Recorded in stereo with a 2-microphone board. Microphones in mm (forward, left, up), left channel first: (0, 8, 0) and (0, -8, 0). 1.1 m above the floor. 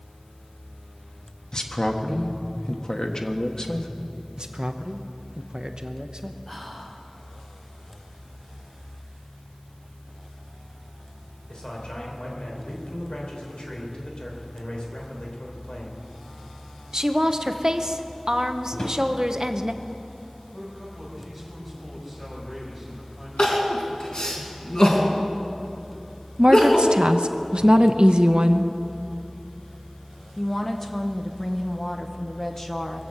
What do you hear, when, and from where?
1.5 s a man speaking: 40° left (ahead or behind), 1.4 m
4.4 s a man speaking: 55° right (ahead or behind), 0.8 m
6.5 s whispering: 40° left (ahead or behind), 5 m
11.5 s a man speaking: 80° left, 3.5 m
16.9 s a woman speaking: 45° right (ahead or behind), 0.8 m
18.7 s a drawer: 55° left (ahead or behind), 2 m
20.5 s a man speaking: 10° left (ahead or behind), 6 m
23.4 s crying: 55° left (ahead or behind), 2.5 m
26.4 s a woman speaking: 75° right (ahead or behind), 0.6 m
30.4 s a woman speaking: 15° left (ahead or behind), 0.9 m